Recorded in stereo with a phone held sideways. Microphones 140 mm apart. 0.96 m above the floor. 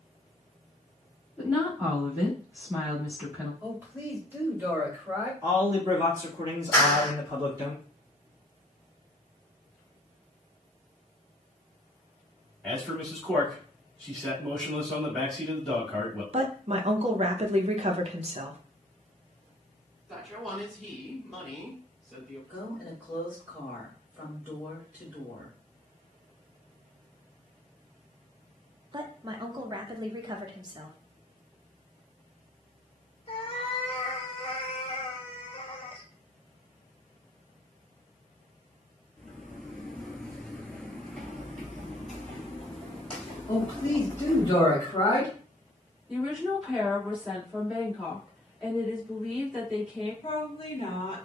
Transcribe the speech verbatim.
But not all of it, smiled Mister Pendleton. Oh, please do, Dora cried. All LibriVox recordings are in the public domain. As for Missus Quark, she sat motionless on the backseat of the dog cart. Well, but my uncle rapidly recovered himself. Thatcher wanted tea, money, said the... Go in a closed car, from door to door. But my uncle rapidly recovered himself. Oh, please do, Dora cried. The original pair were sent from Bangkok, and it is believed that they came... Probably not.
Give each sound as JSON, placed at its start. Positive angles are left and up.
{"t": 1.4, "sound": "a woman speaking", "side_deg": -15, "distance_m": 1.9}
{"t": 3.6, "sound": "a man speaking", "side_deg": -15, "distance_m": 1.8}
{"t": 5.4, "sound": "a man speaking", "side_deg": -25, "distance_m": 2.0}
{"t": 6.7, "sound": "a clap", "side_deg": 15, "distance_m": 1.6}
{"t": 12.6, "sound": "a man speaking", "side_deg": 5, "distance_m": 1.8}
{"t": 16.3, "sound": "a woman speaking", "side_deg": -50, "distance_m": 0.5}
{"t": 20.1, "sound": "a man speaking", "side_deg": 0, "distance_m": 2.5}
{"t": 22.5, "sound": "a woman speaking", "side_deg": -10, "distance_m": 2.5}
{"t": 28.9, "sound": "a woman speaking", "side_deg": -30, "distance_m": 0.6}
{"t": 33.3, "sound": "a cat meowing", "side_deg": 40, "distance_m": 0.6}
{"t": 39.2, "sound": "footsteps", "side_deg": 5, "distance_m": 1.1}
{"t": 43.5, "sound": "a man speaking", "side_deg": 40, "distance_m": 1.3}
{"t": 46.1, "sound": "a woman speaking", "side_deg": -5, "distance_m": 1.8}
{"t": 50.2, "sound": "a woman speaking", "side_deg": 40, "distance_m": 1.3}